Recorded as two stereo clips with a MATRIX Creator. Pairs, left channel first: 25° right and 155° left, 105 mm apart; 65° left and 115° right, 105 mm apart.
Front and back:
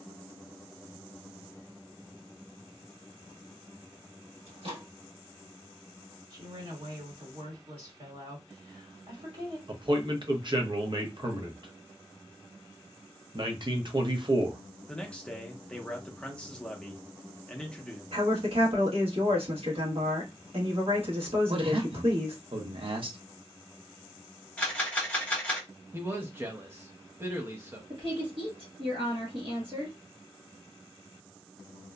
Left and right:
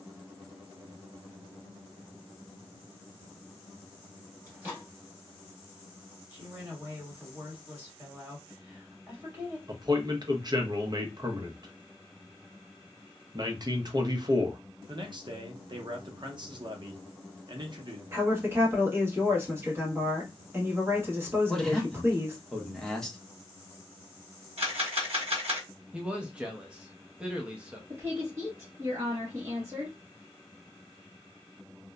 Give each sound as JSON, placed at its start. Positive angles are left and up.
{"t": 4.5, "sound": "a microwave", "azimuth_deg": 175, "distance_m": 1.4}
{"t": 6.3, "sound": "a woman speaking", "azimuth_deg": 180, "distance_m": 1.7}
{"t": 9.7, "sound": "a man speaking", "azimuth_deg": -160, "distance_m": 0.7}
{"t": 14.9, "sound": "a man speaking", "azimuth_deg": -100, "distance_m": 0.6}
{"t": 18.1, "sound": "a woman speaking", "azimuth_deg": 180, "distance_m": 1.2}
{"t": 21.5, "sound": "a man speaking", "azimuth_deg": 150, "distance_m": 0.9}
{"t": 24.6, "sound": "a camera shutter", "azimuth_deg": -100, "distance_m": 0.9}
{"t": 25.9, "sound": "a man speaking", "azimuth_deg": 180, "distance_m": 0.6}
{"t": 27.9, "sound": "a woman speaking", "azimuth_deg": -175, "distance_m": 1.0}